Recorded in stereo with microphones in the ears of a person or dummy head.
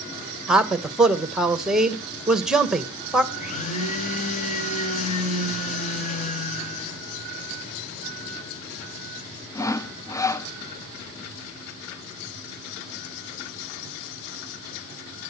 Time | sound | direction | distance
0.5 | a man speaking | centre (ahead or behind) | 1.3 m
3.3 | a blender | 45° left (ahead or behind) | 2 m
9.6 | sawing | 20° left (ahead or behind) | 0.6 m